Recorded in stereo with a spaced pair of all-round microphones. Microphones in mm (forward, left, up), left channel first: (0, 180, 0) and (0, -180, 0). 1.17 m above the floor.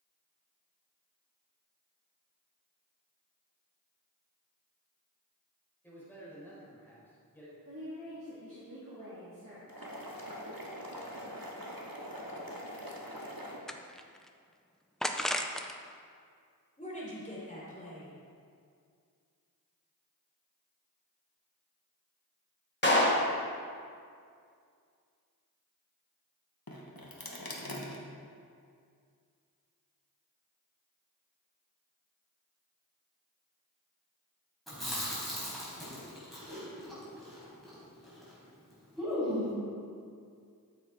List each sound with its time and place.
5.8 s a man speaking: 5° left (ahead or behind), 4 m
7.7 s a woman speaking: 55° right (ahead or behind), 2.5 m
9.7 s boiling: 65° right (ahead or behind), 1.5 m
13.7 s crushing: centre (ahead or behind), 0.6 m
16.8 s a woman speaking: 20° left (ahead or behind), 3 m
22.8 s a clap: 30° left (ahead or behind), 1.4 m
26.7 s dripping: 70° left (ahead or behind), 1.5 m
34.7 s chewing: centre (ahead or behind), 4 m